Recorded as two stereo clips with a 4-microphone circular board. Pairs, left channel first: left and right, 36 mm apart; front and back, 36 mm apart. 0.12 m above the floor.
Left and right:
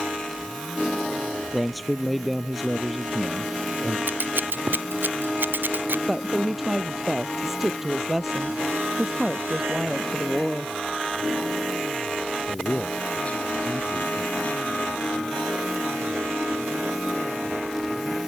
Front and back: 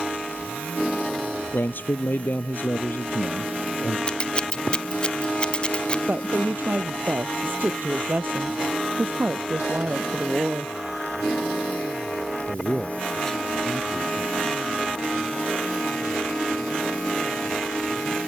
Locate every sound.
1.5 s a man speaking: straight ahead
4.1 s scissors: 60° right
6.1 s a woman speaking: 175° right
12.5 s a man speaking: 65° left